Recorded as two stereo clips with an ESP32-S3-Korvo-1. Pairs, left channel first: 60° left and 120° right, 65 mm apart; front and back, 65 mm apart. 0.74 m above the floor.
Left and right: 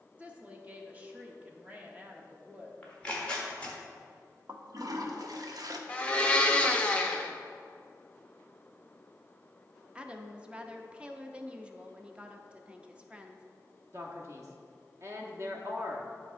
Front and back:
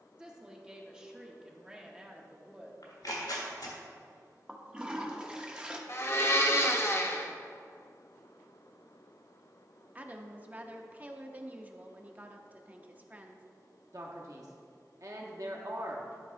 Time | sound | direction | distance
0.2 | a woman speaking | 130° right | 0.9 m
2.8 | tearing paper | 10° right | 1.4 m
4.5 | a toilet flushing | 105° right | 0.7 m
5.9 | a blender | straight ahead | 0.7 m
9.9 | a woman speaking | 165° right | 0.6 m
13.9 | a man speaking | 155° right | 1.1 m